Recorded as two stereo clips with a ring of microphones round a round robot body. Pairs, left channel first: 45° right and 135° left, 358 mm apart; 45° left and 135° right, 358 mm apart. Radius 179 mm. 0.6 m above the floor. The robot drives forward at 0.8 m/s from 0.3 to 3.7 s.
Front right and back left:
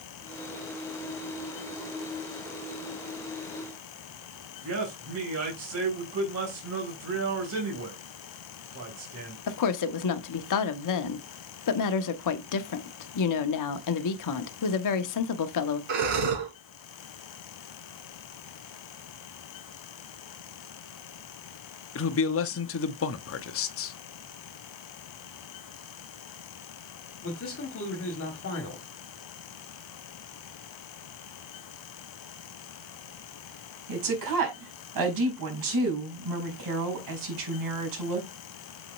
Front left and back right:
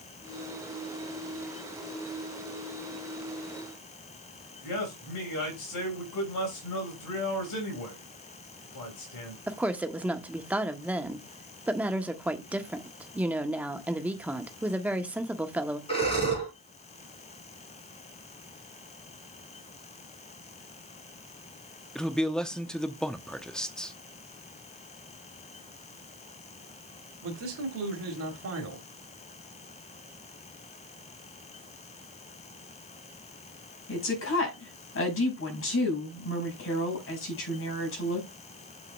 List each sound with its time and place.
4.6 s a man speaking: 85° left, 3.5 m
9.5 s a woman speaking: 50° right, 1.1 m
15.9 s breathing: 120° left, 5 m
21.9 s a man speaking: 40° right, 0.8 m
27.2 s a man speaking: 95° right, 2.0 m
33.9 s a woman speaking: 100° left, 4.5 m